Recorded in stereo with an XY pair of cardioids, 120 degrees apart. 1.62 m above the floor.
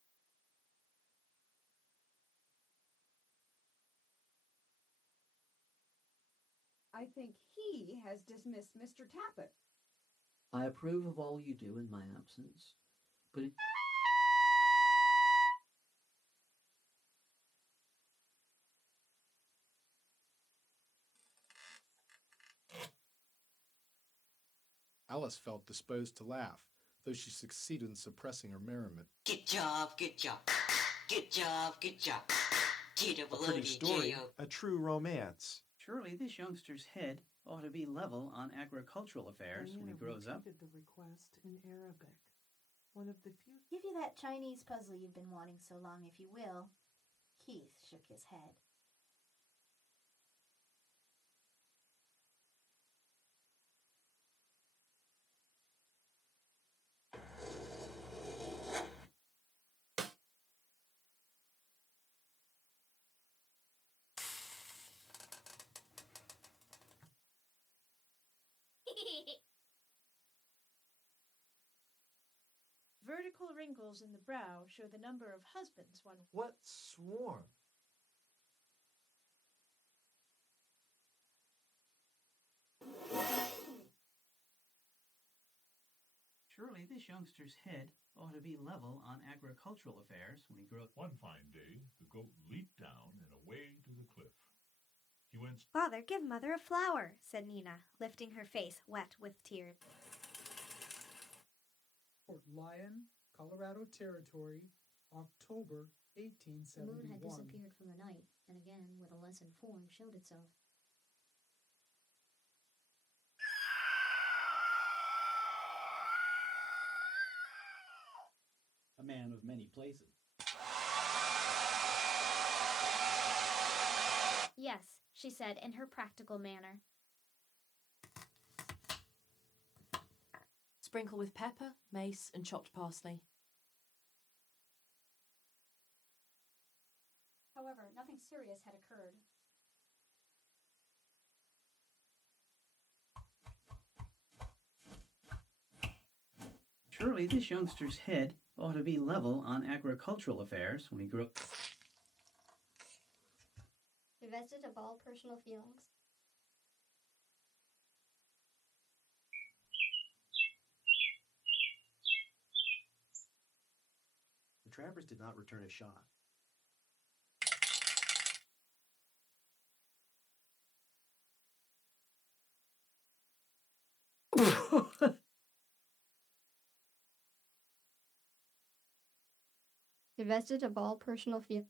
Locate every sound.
6.9 s a woman speaking: 25° left, 0.7 m
10.5 s a man speaking: straight ahead, 0.7 m
13.6 s a trumpet: 20° right, 1.1 m
21.1 s a squeak: straight ahead, 1.7 m
22.7 s tape being pulled: 20° right, 1.1 m
25.1 s a man speaking: 15° right, 0.5 m
29.3 s singing: 55° left, 0.5 m
33.3 s a man speaking: 40° left, 0.5 m
35.8 s a man speaking: straight ahead, 0.9 m
39.5 s a woman speaking: 45° left, 0.8 m
43.7 s a woman speaking: 10° right, 1.5 m
57.1 s keys jangling: straight ahead, 1.7 m
60.0 s a snare drum: 40° right, 0.9 m
64.2 s frying: 10° left, 0.6 m
68.9 s a giggle: 15° left, 1.0 m
73.0 s a woman speaking: 5° right, 0.9 m
76.3 s a man speaking: 35° right, 1.0 m
82.8 s a zipper: 5° right, 1.2 m
86.5 s a man speaking: straight ahead, 1.8 m
91.0 s a man speaking: 5° left, 1.7 m
95.7 s a woman speaking: 35° left, 0.6 m
99.8 s a bird: 25° left, 1.4 m
102.3 s a woman speaking: 30° left, 1.4 m
106.8 s a woman speaking: 5° right, 1.1 m
113.4 s a scream: 5° left, 1.6 m
119.0 s a man speaking: 65° right, 0.7 m
120.4 s a hair dryer: 50° right, 0.6 m
124.6 s a woman speaking: 25° left, 0.7 m
128.0 s chopping: 40° left, 0.5 m
130.8 s a woman speaking: 35° left, 0.6 m
137.6 s a woman speaking: 5° right, 1.6 m
143.2 s a whoosh: 15° right, 1.3 m
146.9 s a man speaking: 25° right, 0.7 m
151.3 s a splash: 25° right, 0.6 m
154.2 s a woman speaking: 5° left, 1.7 m
159.3 s a bird: 50° right, 0.8 m
164.7 s a man speaking: 25° left, 1.1 m
167.4 s a rattle: 25° right, 1.1 m
174.3 s a giggle: 20° left, 0.5 m
180.2 s a woman speaking: 45° right, 0.5 m